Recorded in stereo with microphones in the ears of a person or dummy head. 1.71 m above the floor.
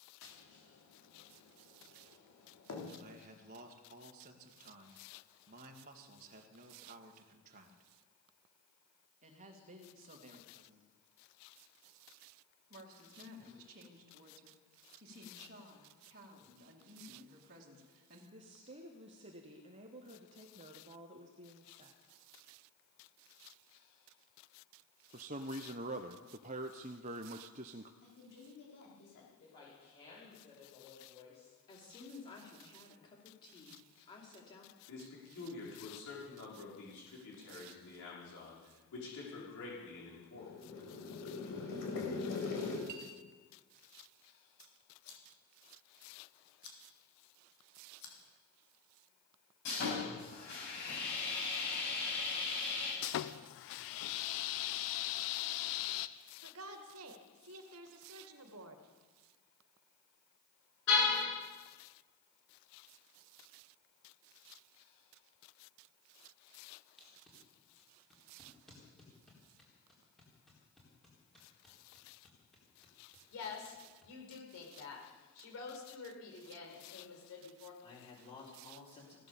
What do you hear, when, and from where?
0.2 s tapping: 70° left (ahead or behind), 3.5 m
3.0 s a man speaking: 35° right (ahead or behind), 2.0 m
9.2 s a man speaking: 45° right (ahead or behind), 1.9 m
12.7 s a woman speaking: 40° right (ahead or behind), 2.5 m
18.3 s a woman speaking: 35° right (ahead or behind), 1.1 m
25.1 s a man speaking: 35° right (ahead or behind), 0.8 m
28.0 s a woman speaking: 55° left (ahead or behind), 5.5 m
29.4 s a woman speaking: 25° left (ahead or behind), 6.5 m
31.7 s a woman speaking: 35° left (ahead or behind), 4 m
34.9 s a man speaking: 65° left (ahead or behind), 5.5 m
40.3 s boiling: 50° left (ahead or behind), 4 m
42.9 s a clink: 40° right (ahead or behind), 3 m
44.6 s scissors: 80° left, 3 m
49.6 s sawing: 55° left (ahead or behind), 8 m
53.0 s sawing: 65° left (ahead or behind), 0.7 m
56.4 s a woman speaking: 70° right (ahead or behind), 2 m
60.9 s a car horn: 75° left (ahead or behind), 9.5 m
67.0 s tape being pulled: 5° right (ahead or behind), 4 m
73.3 s a woman speaking: 85° left, 5 m
77.8 s a man speaking: 40° left (ahead or behind), 4.5 m